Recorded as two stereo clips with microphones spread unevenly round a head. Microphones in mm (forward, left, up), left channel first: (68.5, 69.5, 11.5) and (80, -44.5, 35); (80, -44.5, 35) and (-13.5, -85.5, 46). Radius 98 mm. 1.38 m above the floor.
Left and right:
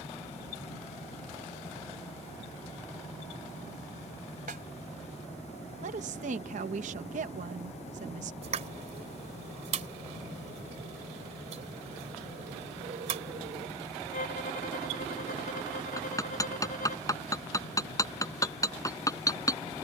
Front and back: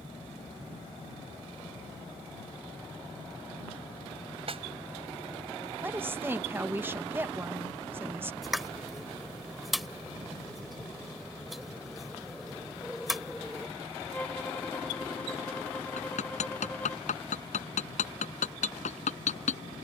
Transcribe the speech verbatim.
Let us think how we shall get one, said Miss.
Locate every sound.
4.5 s a snare drum: 130° right
5.8 s a woman speaking: 90° right
8.4 s a pop: 70° right
14.1 s a violin: 105° left
16.0 s hammering: 30° left